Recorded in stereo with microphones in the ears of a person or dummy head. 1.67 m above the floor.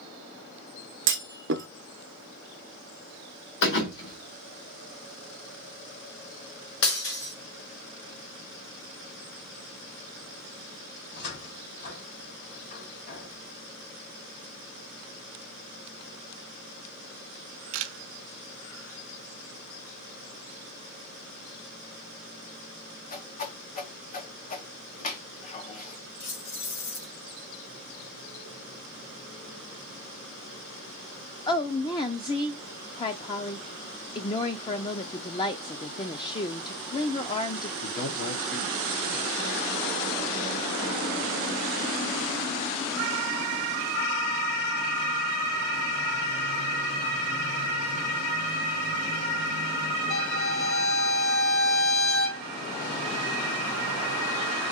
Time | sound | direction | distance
1.1 | a clunk | 65° right (ahead or behind) | 0.5 m
3.6 | a thud | 60° left (ahead or behind) | 2.0 m
6.8 | breaking glass | 65° left (ahead or behind) | 2.5 m
11.1 | a cupboard door | 55° left (ahead or behind) | 3 m
17.7 | a camera shutter | 70° right (ahead or behind) | 0.6 m
23.1 | a whoosh | 35° left (ahead or behind) | 0.9 m
26.2 | keys jangling | 70° left (ahead or behind) | 3 m
31.5 | a woman speaking | 30° left (ahead or behind) | 0.6 m
37.8 | a man speaking | 80° left | 2.5 m
50.1 | a violin | 70° left (ahead or behind) | 4.5 m